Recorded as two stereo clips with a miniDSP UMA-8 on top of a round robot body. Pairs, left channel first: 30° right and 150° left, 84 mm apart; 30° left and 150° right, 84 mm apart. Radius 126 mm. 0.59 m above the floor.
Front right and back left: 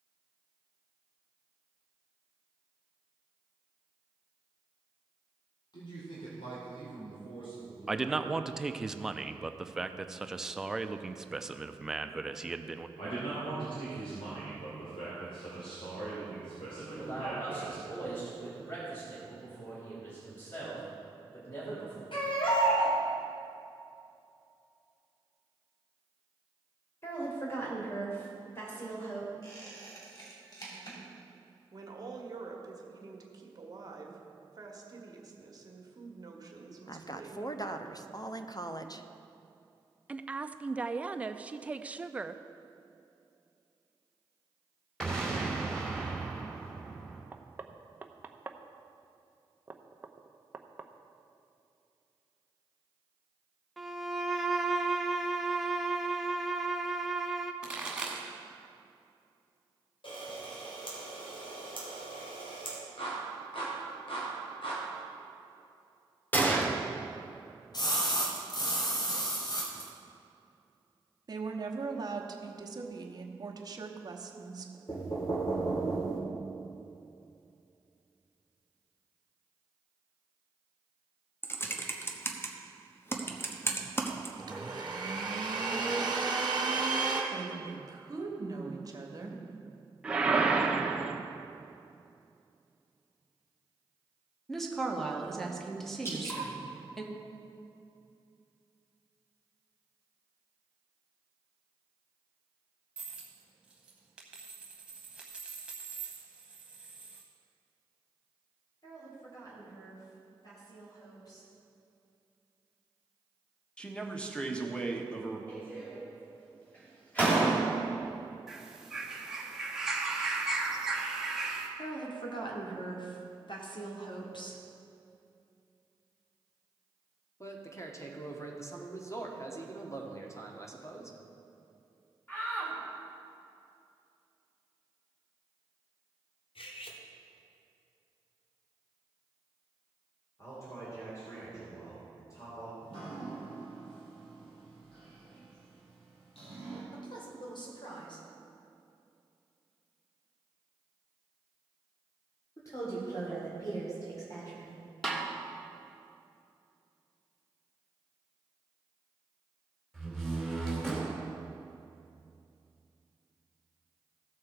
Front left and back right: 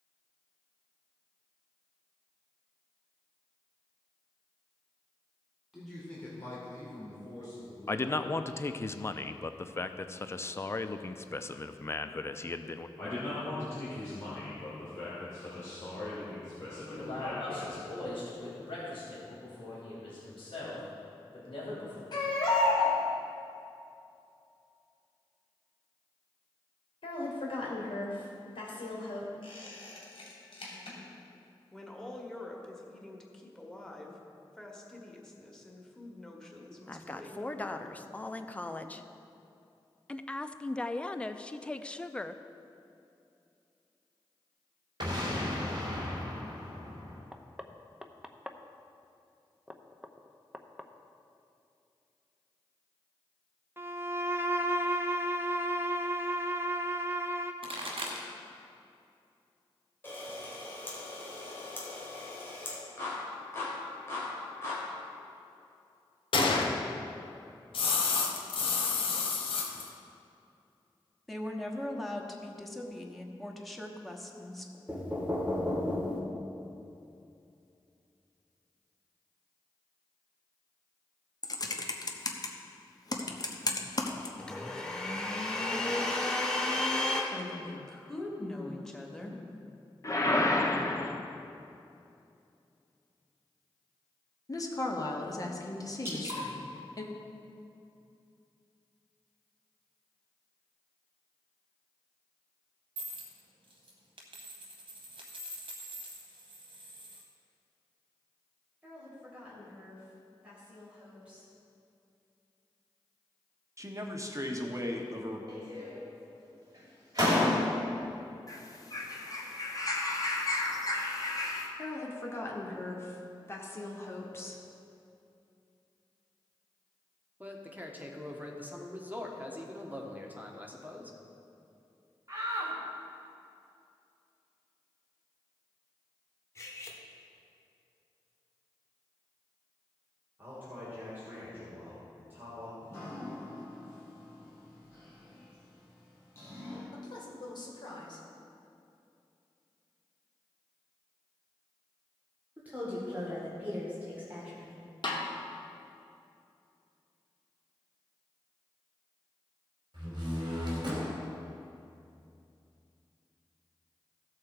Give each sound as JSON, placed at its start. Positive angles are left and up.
{"t": 5.7, "sound": "a man speaking", "azimuth_deg": -65, "distance_m": 1.7}
{"t": 7.9, "sound": "a man speaking", "azimuth_deg": 70, "distance_m": 0.6}
{"t": 13.0, "sound": "a man speaking", "azimuth_deg": -30, "distance_m": 2.5}
{"t": 16.8, "sound": "a man speaking", "azimuth_deg": 10, "distance_m": 3.0}
{"t": 22.1, "sound": "a baby crying", "azimuth_deg": -10, "distance_m": 2.5}
{"t": 27.0, "sound": "a woman speaking", "azimuth_deg": 20, "distance_m": 3.0}
{"t": 29.4, "sound": "a squeak", "azimuth_deg": 10, "distance_m": 3.0}
{"t": 31.7, "sound": "a woman speaking", "azimuth_deg": 110, "distance_m": 1.7}
{"t": 36.9, "sound": "a woman speaking", "azimuth_deg": -35, "distance_m": 0.7}
{"t": 40.1, "sound": "a woman speaking", "azimuth_deg": 95, "distance_m": 0.6}
{"t": 45.0, "sound": "an explosion", "azimuth_deg": -115, "distance_m": 2.0}
{"t": 47.3, "sound": "knocking", "azimuth_deg": 140, "distance_m": 0.9}
{"t": 53.8, "sound": "a violin", "azimuth_deg": -120, "distance_m": 0.9}
{"t": 57.6, "sound": "a pop", "azimuth_deg": -130, "distance_m": 1.4}
{"t": 60.0, "sound": "a camera shutter", "azimuth_deg": -35, "distance_m": 2.5}
{"t": 63.0, "sound": "a clap", "azimuth_deg": -30, "distance_m": 3.0}
{"t": 66.3, "sound": "a gunshot", "azimuth_deg": 40, "distance_m": 1.3}
{"t": 67.7, "sound": "a splash", "azimuth_deg": 10, "distance_m": 1.2}
{"t": 71.3, "sound": "a woman speaking", "azimuth_deg": 120, "distance_m": 1.2}
{"t": 74.9, "sound": "knocking", "azimuth_deg": -75, "distance_m": 2.0}
{"t": 81.4, "sound": "typing on a keyboard", "azimuth_deg": 20, "distance_m": 1.2}
{"t": 84.4, "sound": "a blender", "azimuth_deg": 110, "distance_m": 2.0}
{"t": 87.3, "sound": "a woman speaking", "azimuth_deg": 115, "distance_m": 1.8}
{"t": 90.0, "sound": "a whoosh", "azimuth_deg": 75, "distance_m": 1.3}
{"t": 94.5, "sound": "a woman speaking", "azimuth_deg": 55, "distance_m": 1.6}
{"t": 96.0, "sound": "dripping", "azimuth_deg": -90, "distance_m": 3.5}
{"t": 103.0, "sound": "a dropped coin", "azimuth_deg": -130, "distance_m": 0.5}
{"t": 108.8, "sound": "a woman speaking", "azimuth_deg": -75, "distance_m": 3.5}
{"t": 113.8, "sound": "a man speaking", "azimuth_deg": -105, "distance_m": 1.4}
{"t": 115.5, "sound": "a door slam", "azimuth_deg": -105, "distance_m": 3.0}
{"t": 118.5, "sound": "a bird", "azimuth_deg": 65, "distance_m": 1.7}
{"t": 121.8, "sound": "a woman speaking", "azimuth_deg": -30, "distance_m": 1.9}
{"t": 127.4, "sound": "a man speaking", "azimuth_deg": -80, "distance_m": 1.4}
{"t": 132.3, "sound": "a shout", "azimuth_deg": -100, "distance_m": 3.0}
{"t": 136.6, "sound": "cutlery clinking", "azimuth_deg": -25, "distance_m": 1.1}
{"t": 140.4, "sound": "a man speaking", "azimuth_deg": -80, "distance_m": 2.5}
{"t": 142.8, "sound": "dripping", "azimuth_deg": -30, "distance_m": 4.0}
{"t": 146.9, "sound": "a woman speaking", "azimuth_deg": -5, "distance_m": 2.5}
{"t": 152.6, "sound": "a woman speaking", "azimuth_deg": -80, "distance_m": 1.9}
{"t": 155.0, "sound": "a snare drum", "azimuth_deg": 50, "distance_m": 1.8}
{"t": 159.9, "sound": "a door slam", "azimuth_deg": -115, "distance_m": 2.5}